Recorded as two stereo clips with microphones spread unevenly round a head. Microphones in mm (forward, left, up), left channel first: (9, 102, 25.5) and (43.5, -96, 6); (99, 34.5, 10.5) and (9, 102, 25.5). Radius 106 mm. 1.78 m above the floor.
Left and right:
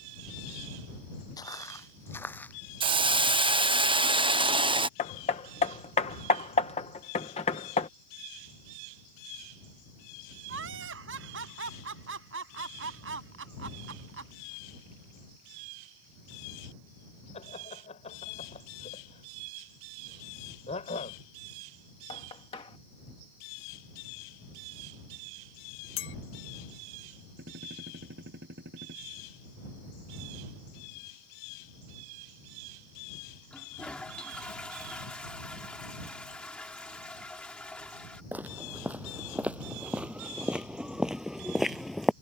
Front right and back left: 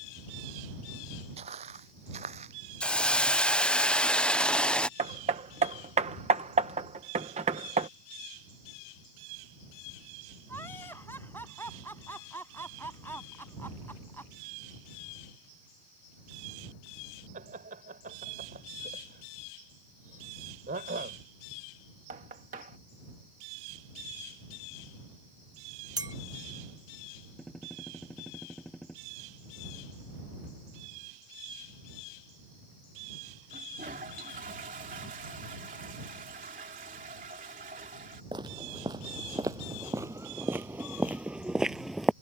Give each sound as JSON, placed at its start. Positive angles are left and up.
{"t": 1.4, "sound": "footsteps", "azimuth_deg": 170}
{"t": 2.8, "sound": "a hiss", "azimuth_deg": -125}
{"t": 5.0, "sound": "hammering", "azimuth_deg": 155}
{"t": 10.5, "sound": "laughter", "azimuth_deg": -120}
{"t": 17.3, "sound": "laughter", "azimuth_deg": 160}
{"t": 22.1, "sound": "knocking", "azimuth_deg": 165}
{"t": 26.0, "sound": "a clink", "azimuth_deg": 95}
{"t": 27.4, "sound": "a gunshot", "azimuth_deg": -125}
{"t": 33.5, "sound": "a toilet flushing", "azimuth_deg": -175}
{"t": 38.3, "sound": "footsteps", "azimuth_deg": -165}